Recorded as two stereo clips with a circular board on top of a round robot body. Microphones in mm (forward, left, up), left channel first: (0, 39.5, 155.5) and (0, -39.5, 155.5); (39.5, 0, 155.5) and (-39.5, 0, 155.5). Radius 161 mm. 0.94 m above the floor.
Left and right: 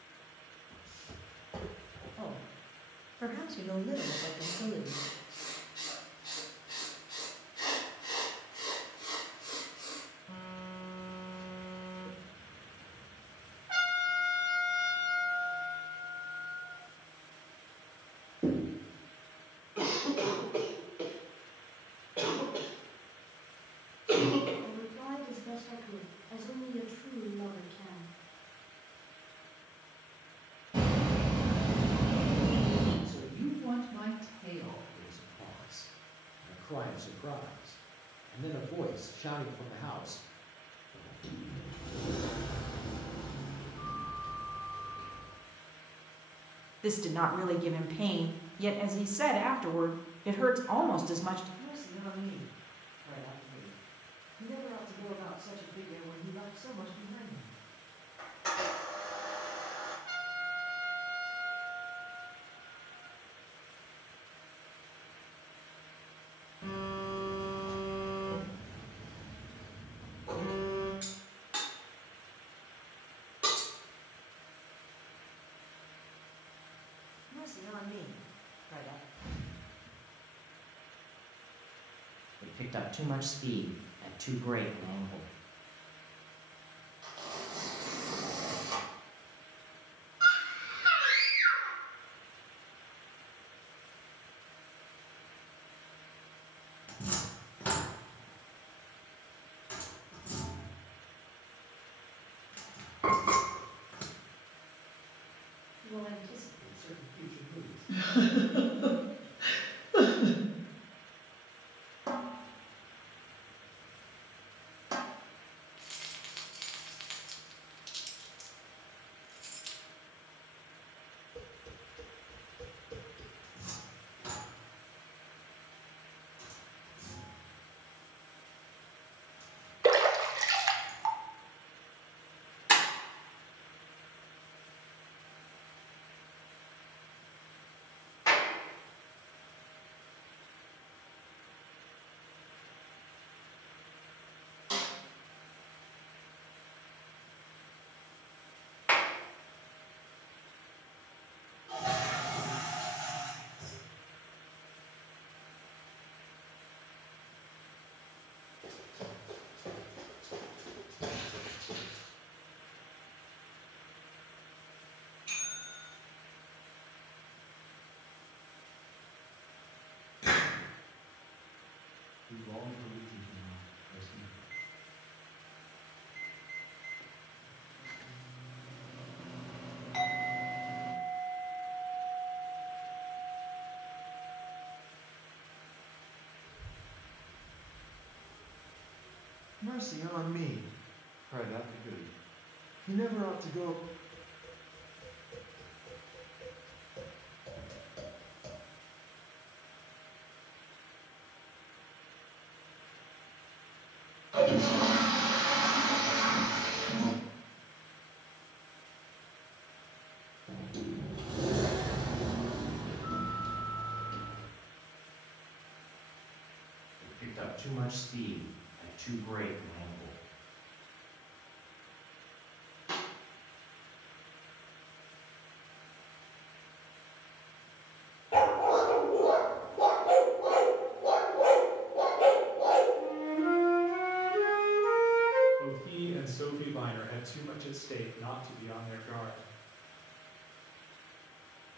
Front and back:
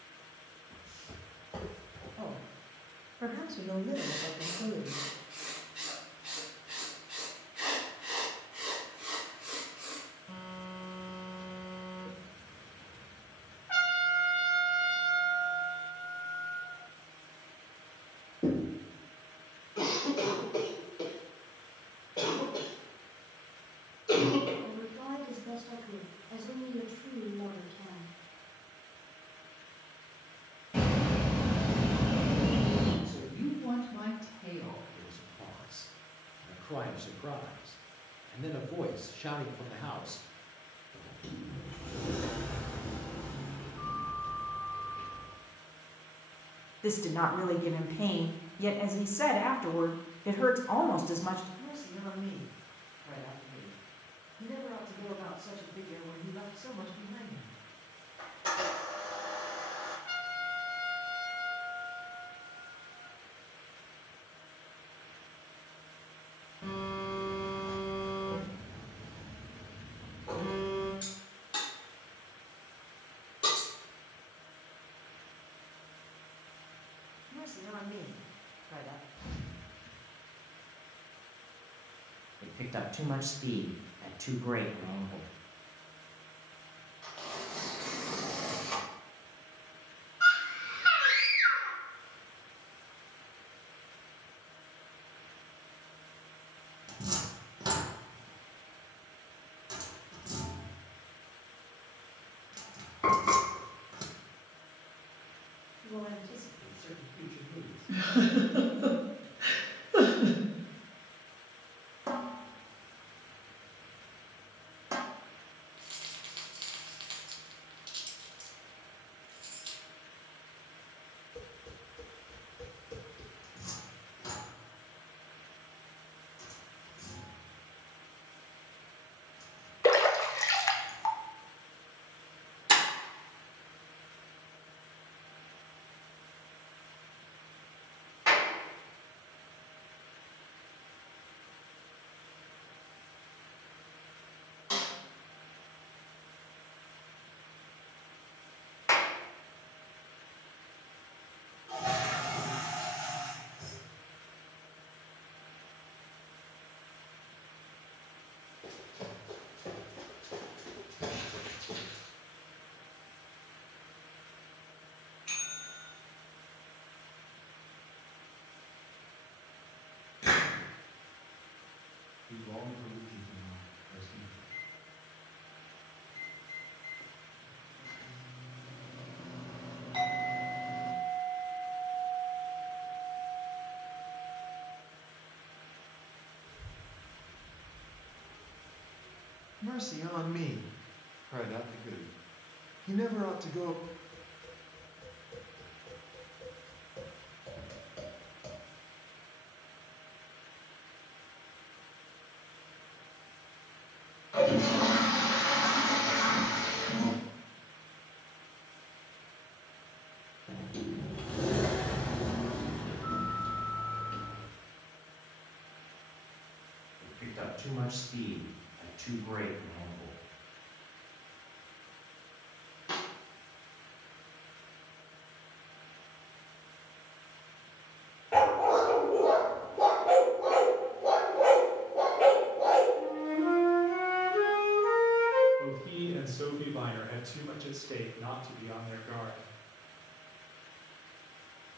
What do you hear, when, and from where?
0.7 s footsteps: 165° left, 0.9 m; by 2.1 s 25° right, 1.0 m
2.2 s a woman speaking: 175° left, 1.1 m
4.0 s writing: 105° left, 1.0 m
10.3 s a phone buzzing: 100° left, 1.1 m
13.7 s a trumpet: 70° right, 0.8 m
18.4 s a thud: 40° right, 0.7 m
19.8 s a cough: 25° right, 1.6 m
24.6 s a woman speaking: 165° left, 1.1 m
30.7 s a bird: 75° right, 1.9 m
33.0 s a woman speaking: 50° right, 1.3 m
35.0 s a man speaking: 75° left, 0.9 m
40.9 s a sliding door: 70° left, 0.8 m
46.8 s a woman speaking: 20° right, 0.8 m
51.6 s a man speaking: 90° right, 0.9 m
58.2 s a camera shutter: 175° left, 0.8 m
60.0 s a trumpet: 65° right, 1.4 m
66.6 s a phone buzzing: 75° left, 0.6 m
71.0 s a crack: 15° right, 1.0 m
77.3 s a man speaking: 135° left, 1.0 m
79.2 s a thud: 25° right, 0.6 m
82.4 s a man speaking: 130° right, 0.6 m
87.0 s tearing paper: 80° right, 1.0 m
90.2 s a scream: 55° right, 1.5 m
96.9 s a cupboard door: 160° left, 0.8 m
103.0 s frying: 50° right, 1.5 m
105.8 s a man speaking: 70° right, 1.6 m
107.9 s a giggle: 130° left, 0.8 m
112.1 s a cupboard door: 130° right, 0.6 m
115.8 s keys jangling: straight behind, 0.7 m
121.3 s tapping: 55° right, 2 m
123.4 s a cupboard door: 30° right, 1.5 m
129.8 s a splash: 50° right, 0.6 m
132.7 s breaking glass: 165° left, 1.7 m
138.3 s a clap: 135° left, 2.0 m
144.7 s a snare drum: 65° right, 2.0 m
148.9 s a clap: 30° left, 0.7 m
151.7 s a toilet flushing: 130° right, 0.7 m
158.6 s running footsteps: 35° right, 1.6 m; by 162.0 s 145° right, 1.2 m
161.0 s crumpling: straight behind, 0.5 m
165.3 s a bell: 85° right, 1.0 m
170.2 s a hiss: 45° left, 0.6 m
172.3 s a man speaking: 70° right, 1.8 m
174.4 s a microwave: straight ahead, 0.7 m
179.9 s a clink: straight behind, 1.3 m
186.4 s a child speaking: 130° left, 1.6 m
189.6 s a man speaking: 105° right, 0.9 m
193.8 s tapping: 65° right, 1.8 m
197.6 s a cupboard door: 55° right, 0.8 m
204.3 s a toilet flushing: 50° right, 0.8 m
210.5 s a sliding door: 75° right, 0.7 m
217.0 s a man speaking: 135° left, 2.0 m
222.9 s a snare drum: 40° right, 0.8 m
228.3 s a dog barking: 80° left, 0.7 m
233.0 s a flute: 70° right, 2 m
235.6 s a man speaking: 140° left, 1.0 m